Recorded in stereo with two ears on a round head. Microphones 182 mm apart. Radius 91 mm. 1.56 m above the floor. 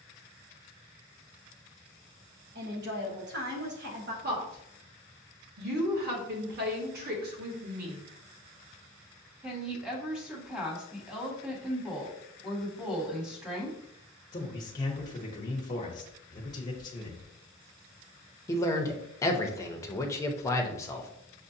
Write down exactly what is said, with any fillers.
An enjoyable time was had by... But you have been playing tricks with me. Can ye ever surpass the elephant in bulk or the bull in strength? So he scampered for the green forest, lipperty-lipperty-lip. He learned everything to which he applied himself.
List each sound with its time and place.
2.5 s a woman speaking: 55° right (ahead or behind), 1.1 m
4.2 s a woman speaking: 50° right (ahead or behind), 1.3 m
9.4 s a woman speaking: 5° right (ahead or behind), 1.0 m
14.3 s a man speaking: 20° left (ahead or behind), 0.8 m
18.5 s a man speaking: 15° left (ahead or behind), 0.6 m